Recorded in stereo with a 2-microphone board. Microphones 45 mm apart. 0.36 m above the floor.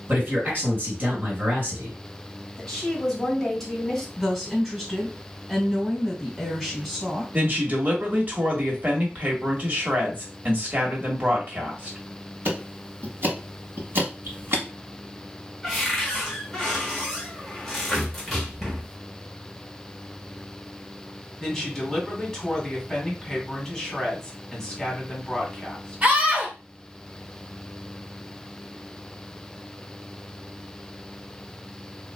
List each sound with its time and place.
0.1 s a man speaking: 40° right (ahead or behind), 2.0 m
2.6 s a woman speaking: 5° left (ahead or behind), 1.5 m
4.2 s a woman speaking: 5° right (ahead or behind), 1.7 m
7.3 s a woman speaking: 35° right (ahead or behind), 1.2 m
12.4 s ticking: 55° right (ahead or behind), 1.0 m
15.6 s a cupboard door: 5° left (ahead or behind), 1.3 m
21.4 s a woman speaking: 5° left (ahead or behind), 1.4 m
26.0 s a scream: 20° right (ahead or behind), 1.3 m